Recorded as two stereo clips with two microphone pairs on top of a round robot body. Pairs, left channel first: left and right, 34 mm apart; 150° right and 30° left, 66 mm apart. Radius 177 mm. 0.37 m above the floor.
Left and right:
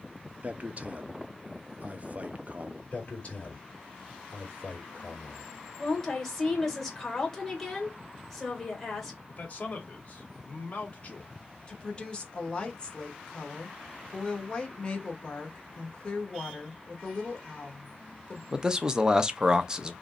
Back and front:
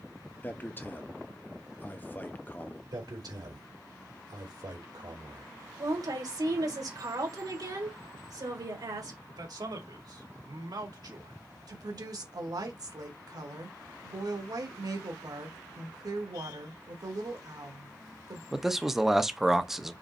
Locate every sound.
0.4 s a man speaking: 105° right, 1.0 m
2.9 s a man speaking: 35° left, 3 m
5.8 s a woman speaking: 10° left, 2.5 m
9.3 s a man speaking: 40° left, 2 m
11.7 s a woman speaking: 25° left, 1.9 m
18.5 s a man speaking: 50° right, 0.9 m